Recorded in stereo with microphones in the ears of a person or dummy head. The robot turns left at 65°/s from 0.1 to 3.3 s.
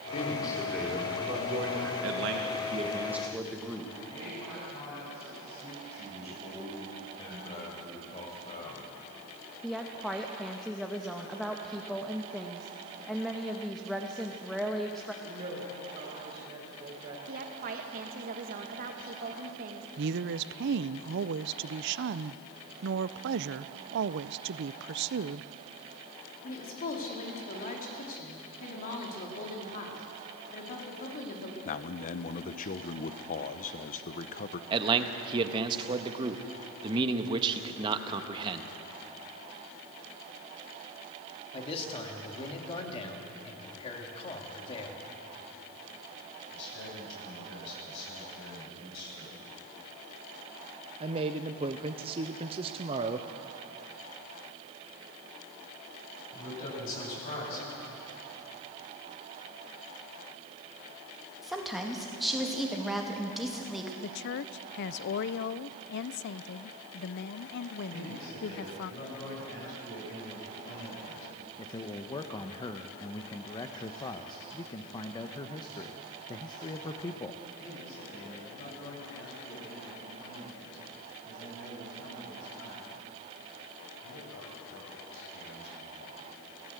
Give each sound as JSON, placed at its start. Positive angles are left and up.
{"t": 0.1, "sound": "a man speaking", "azimuth_deg": 45, "distance_m": 4.0}
{"t": 2.0, "sound": "a man speaking", "azimuth_deg": -95, "distance_m": 2.0}
{"t": 4.1, "sound": "a woman speaking", "side_deg": 25, "distance_m": 7.5}
{"t": 5.9, "sound": "a man speaking", "side_deg": 30, "distance_m": 5.5}
{"t": 9.6, "sound": "a woman speaking", "side_deg": 0, "distance_m": 1.2}
{"t": 15.2, "sound": "a woman speaking", "side_deg": -25, "distance_m": 4.0}
{"t": 17.3, "sound": "a woman speaking", "side_deg": -50, "distance_m": 2.0}
{"t": 20.0, "sound": "a woman speaking", "side_deg": -60, "distance_m": 0.6}
{"t": 26.4, "sound": "a woman speaking", "side_deg": 45, "distance_m": 3.0}
{"t": 31.6, "sound": "a man speaking", "side_deg": 45, "distance_m": 0.9}
{"t": 34.7, "sound": "a man speaking", "side_deg": -25, "distance_m": 1.2}
{"t": 41.5, "sound": "a man speaking", "side_deg": 30, "distance_m": 2.5}
{"t": 46.5, "sound": "a man speaking", "side_deg": 70, "distance_m": 8.5}
{"t": 51.0, "sound": "a man speaking", "side_deg": -30, "distance_m": 0.7}
{"t": 56.3, "sound": "a man speaking", "side_deg": 45, "distance_m": 9.5}
{"t": 61.4, "sound": "a woman speaking", "side_deg": -5, "distance_m": 2.0}
{"t": 64.0, "sound": "a woman speaking", "side_deg": 55, "distance_m": 0.5}
{"t": 67.9, "sound": "a man speaking", "side_deg": 45, "distance_m": 8.0}
{"t": 71.6, "sound": "a man speaking", "side_deg": 20, "distance_m": 0.9}
{"t": 77.6, "sound": "a man speaking", "side_deg": 55, "distance_m": 8.5}
{"t": 84.0, "sound": "a man speaking", "side_deg": 60, "distance_m": 5.5}